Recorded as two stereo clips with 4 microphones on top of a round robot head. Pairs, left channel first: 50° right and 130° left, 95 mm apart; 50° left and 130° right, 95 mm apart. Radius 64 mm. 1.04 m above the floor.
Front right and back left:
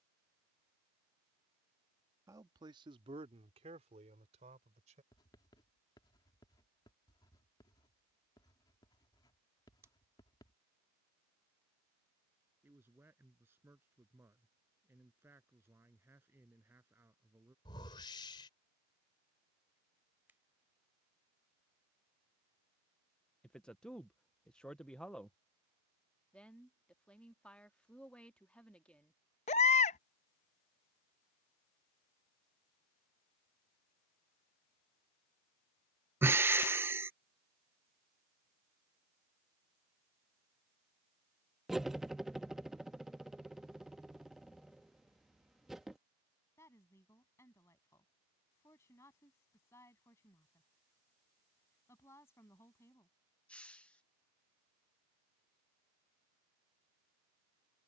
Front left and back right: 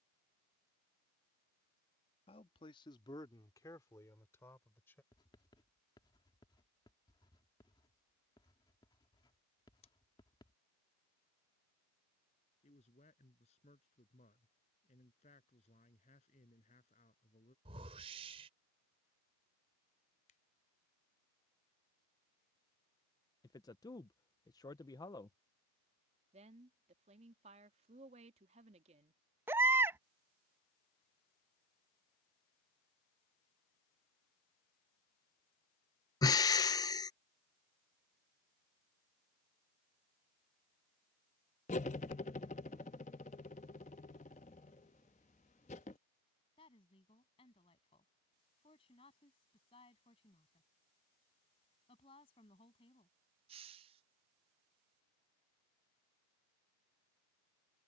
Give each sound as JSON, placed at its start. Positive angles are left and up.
{"t": 2.3, "sound": "a man speaking", "azimuth_deg": 70}
{"t": 5.1, "sound": "writing", "azimuth_deg": 0}
{"t": 9.8, "sound": "scissors", "azimuth_deg": 70}
{"t": 12.6, "sound": "a man speaking", "azimuth_deg": 60}
{"t": 17.6, "sound": "a whoosh", "azimuth_deg": -95}
{"t": 20.3, "sound": "a finger snap", "azimuth_deg": 55}
{"t": 23.4, "sound": "a man speaking", "azimuth_deg": 30}
{"t": 26.3, "sound": "a woman speaking", "azimuth_deg": -130}
{"t": 29.5, "sound": "a baby crying", "azimuth_deg": -60}
{"t": 36.2, "sound": "breathing", "azimuth_deg": 75}
{"t": 41.7, "sound": "cutlery clinking", "azimuth_deg": 45}
{"t": 46.6, "sound": "a woman speaking", "azimuth_deg": 15}
{"t": 53.5, "sound": "a hiss", "azimuth_deg": -125}